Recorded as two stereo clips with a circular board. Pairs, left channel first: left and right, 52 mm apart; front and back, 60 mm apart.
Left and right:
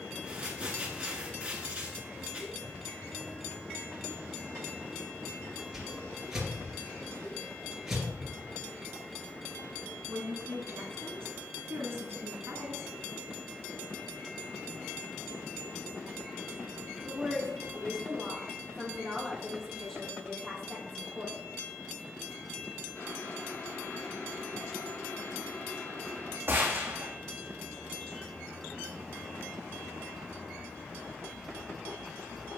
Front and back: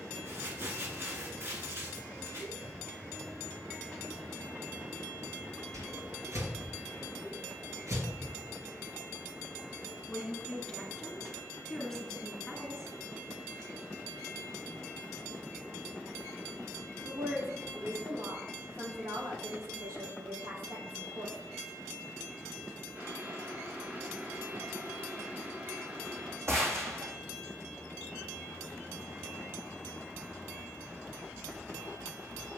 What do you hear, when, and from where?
0.2 s crumpling: 150° right, 2 m
5.7 s a whoosh: 170° right, 3 m
10.1 s a woman speaking: 80° right, 2 m
17.1 s a woman speaking: 170° left, 4 m
22.9 s boiling: 125° left, 2 m
26.5 s a gunshot: 135° right, 2 m